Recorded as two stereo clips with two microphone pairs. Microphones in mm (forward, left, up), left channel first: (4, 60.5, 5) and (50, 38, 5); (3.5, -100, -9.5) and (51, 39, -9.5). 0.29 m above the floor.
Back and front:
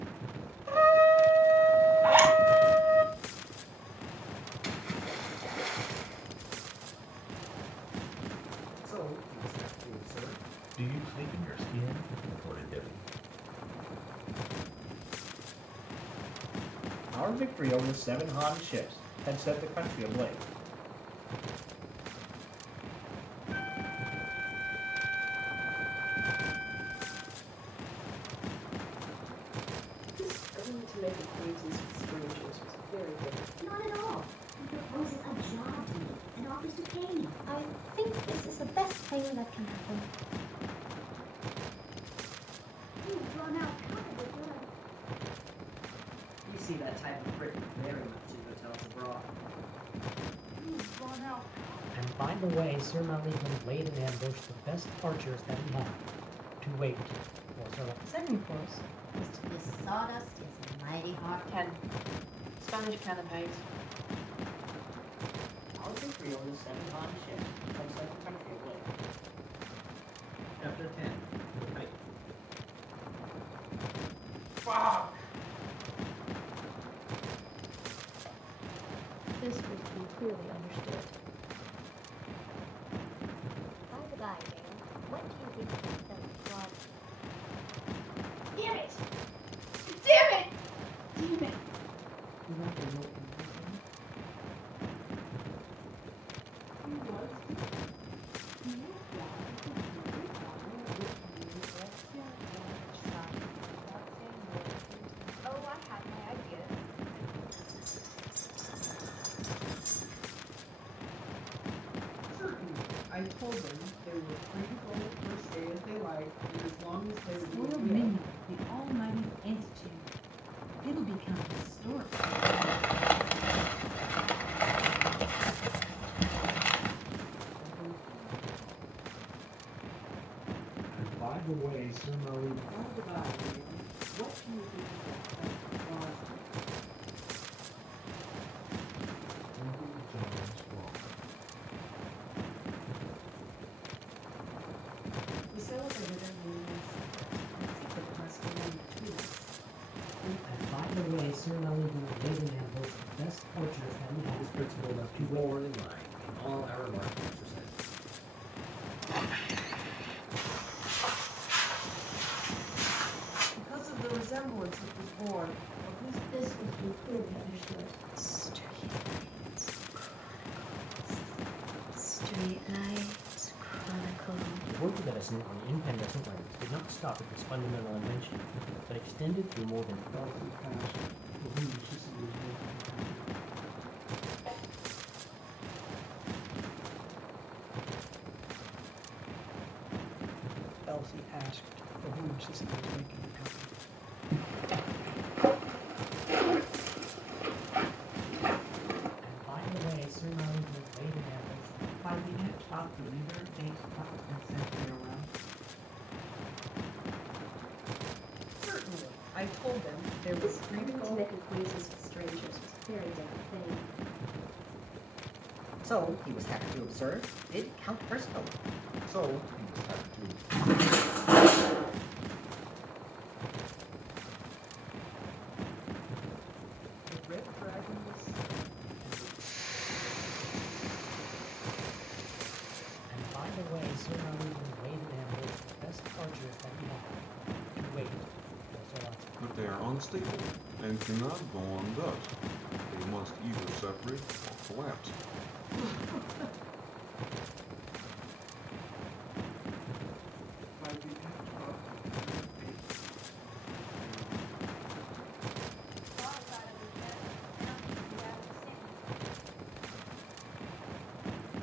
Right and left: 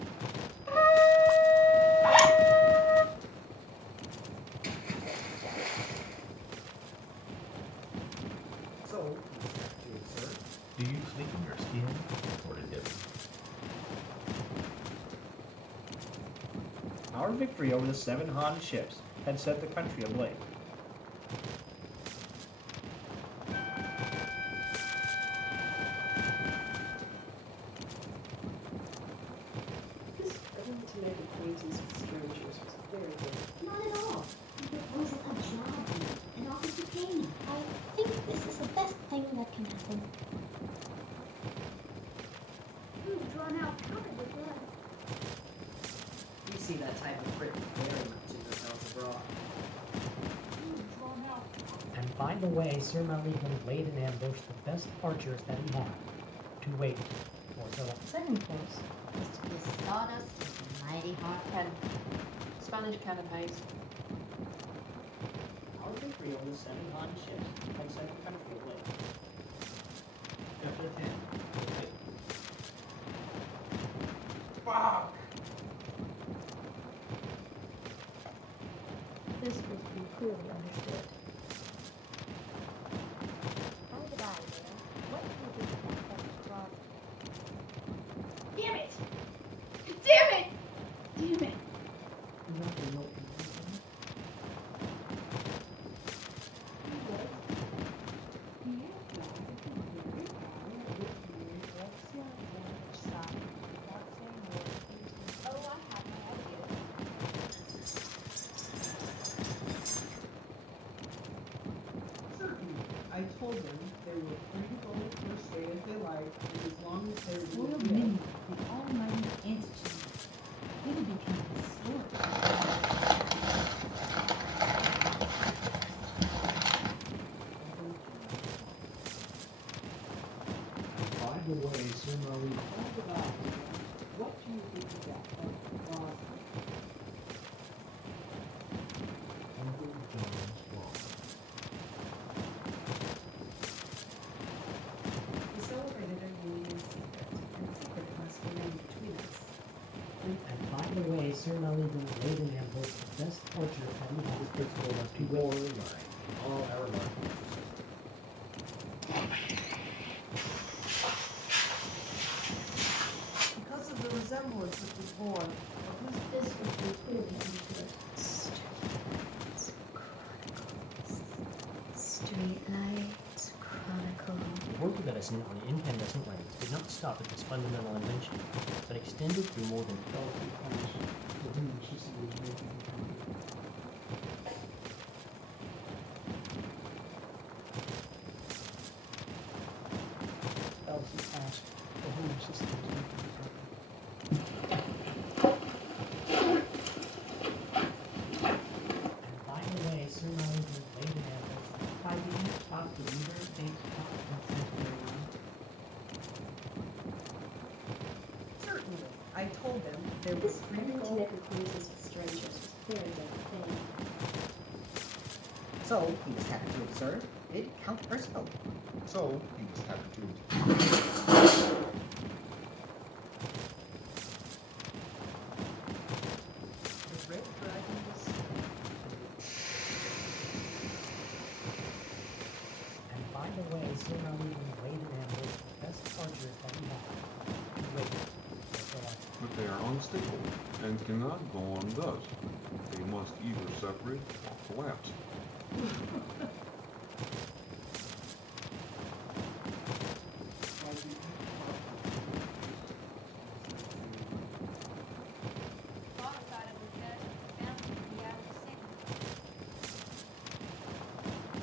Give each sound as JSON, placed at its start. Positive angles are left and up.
{"t": 0.7, "sound": "a trumpet", "azimuth_deg": -40, "distance_m": 0.7}
{"t": 2.0, "sound": "a zipper", "azimuth_deg": -35, "distance_m": 1.6}
{"t": 4.6, "sound": "a splash", "azimuth_deg": 75, "distance_m": 2.5}
{"t": 8.8, "sound": "a man speaking", "azimuth_deg": 145, "distance_m": 4.0}
{"t": 10.8, "sound": "a man speaking", "azimuth_deg": 155, "distance_m": 0.9}
{"t": 17.1, "sound": "a man speaking", "azimuth_deg": -25, "distance_m": 1.0}
{"t": 23.5, "sound": "a flute", "azimuth_deg": 95, "distance_m": 6.5}
{"t": 30.1, "sound": "a woman speaking", "azimuth_deg": 110, "distance_m": 5.5}
{"t": 33.6, "sound": "a woman speaking", "azimuth_deg": -155, "distance_m": 4.0}
{"t": 37.5, "sound": "a woman speaking", "azimuth_deg": 115, "distance_m": 1.5}
{"t": 43.0, "sound": "a woman speaking", "azimuth_deg": 180, "distance_m": 2.5}
{"t": 46.5, "sound": "a man speaking", "azimuth_deg": 140, "distance_m": 3.5}
{"t": 50.6, "sound": "a woman speaking", "azimuth_deg": 75, "distance_m": 2.0}
{"t": 51.9, "sound": "a man speaking", "azimuth_deg": -165, "distance_m": 1.2}
{"t": 58.0, "sound": "a woman speaking", "azimuth_deg": 100, "distance_m": 1.3}
{"t": 59.5, "sound": "a woman speaking", "azimuth_deg": 145, "distance_m": 1.6}
{"t": 61.5, "sound": "a woman speaking", "azimuth_deg": 50, "distance_m": 1.6}
{"t": 65.8, "sound": "a man speaking", "azimuth_deg": -75, "distance_m": 1.9}
{"t": 70.6, "sound": "a man speaking", "azimuth_deg": 100, "distance_m": 4.0}
{"t": 74.7, "sound": "a shout", "azimuth_deg": 45, "distance_m": 1.2}
{"t": 79.4, "sound": "a woman speaking", "azimuth_deg": -75, "distance_m": 1.0}
{"t": 83.9, "sound": "a woman speaking", "azimuth_deg": 75, "distance_m": 1.1}
{"t": 88.6, "sound": "a shout", "azimuth_deg": 175, "distance_m": 4.0}
{"t": 92.5, "sound": "a man speaking", "azimuth_deg": 150, "distance_m": 2.5}
{"t": 96.8, "sound": "a woman speaking", "azimuth_deg": 85, "distance_m": 4.0}
{"t": 101.7, "sound": "a woman speaking", "azimuth_deg": -60, "distance_m": 1.2}
{"t": 105.4, "sound": "a woman speaking", "azimuth_deg": 75, "distance_m": 1.8}
{"t": 107.5, "sound": "cutlery clinking", "azimuth_deg": 105, "distance_m": 4.5}
{"t": 112.3, "sound": "a woman speaking", "azimuth_deg": -135, "distance_m": 1.8}
{"t": 117.3, "sound": "a woman speaking", "azimuth_deg": -125, "distance_m": 1.5}
{"t": 122.1, "sound": "crumpling", "azimuth_deg": 115, "distance_m": 0.6}
{"t": 127.6, "sound": "a man speaking", "azimuth_deg": 120, "distance_m": 3.0}
{"t": 130.9, "sound": "a man speaking", "azimuth_deg": 130, "distance_m": 2.0}
{"t": 132.7, "sound": "a woman speaking", "azimuth_deg": 130, "distance_m": 3.5}
{"t": 139.6, "sound": "a man speaking", "azimuth_deg": 80, "distance_m": 4.5}
{"t": 145.5, "sound": "a woman speaking", "azimuth_deg": 150, "distance_m": 5.0}
{"t": 150.5, "sound": "a man speaking", "azimuth_deg": 155, "distance_m": 4.0}
{"t": 154.4, "sound": "a man speaking", "azimuth_deg": 110, "distance_m": 6.0}
{"t": 159.0, "sound": "a squeak", "azimuth_deg": -125, "distance_m": 0.6}
{"t": 160.4, "sound": "footsteps", "azimuth_deg": 100, "distance_m": 6.0}
{"t": 163.6, "sound": "a woman speaking", "azimuth_deg": -165, "distance_m": 2.0}
{"t": 166.3, "sound": "a woman speaking", "azimuth_deg": 85, "distance_m": 2.5}
{"t": 168.2, "sound": "whispering", "azimuth_deg": -90, "distance_m": 1.0}
{"t": 174.7, "sound": "a man speaking", "azimuth_deg": 165, "distance_m": 1.2}
{"t": 180.1, "sound": "a man speaking", "azimuth_deg": 145, "distance_m": 2.0}
{"t": 184.5, "sound": "a snare drum", "azimuth_deg": 95, "distance_m": 6.5}
{"t": 190.9, "sound": "a man speaking", "azimuth_deg": 65, "distance_m": 1.1}
{"t": 194.3, "sound": "a zipper", "azimuth_deg": -60, "distance_m": 1.2}
{"t": 199.2, "sound": "a man speaking", "azimuth_deg": -160, "distance_m": 4.0}
{"t": 202.0, "sound": "a man speaking", "azimuth_deg": -135, "distance_m": 1.7}
{"t": 208.6, "sound": "a woman speaking", "azimuth_deg": 125, "distance_m": 1.1}
{"t": 210.3, "sound": "a woman speaking", "azimuth_deg": 120, "distance_m": 3.5}
{"t": 215.8, "sound": "a man speaking", "azimuth_deg": 105, "distance_m": 1.4}
{"t": 219.1, "sound": "a man speaking", "azimuth_deg": -20, "distance_m": 1.6}
{"t": 220.5, "sound": "a splash", "azimuth_deg": -165, "distance_m": 1.3}
{"t": 227.1, "sound": "a woman speaking", "azimuth_deg": 160, "distance_m": 1.1}
{"t": 229.4, "sound": "frying", "azimuth_deg": -130, "distance_m": 1.4}
{"t": 233.1, "sound": "a man speaking", "azimuth_deg": -130, "distance_m": 1.0}
{"t": 239.4, "sound": "a man speaking", "azimuth_deg": -55, "distance_m": 0.9}
{"t": 245.7, "sound": "a giggle", "azimuth_deg": -115, "distance_m": 2.0}
{"t": 250.8, "sound": "a man speaking", "azimuth_deg": 110, "distance_m": 3.5}
{"t": 256.2, "sound": "a woman speaking", "azimuth_deg": 160, "distance_m": 1.8}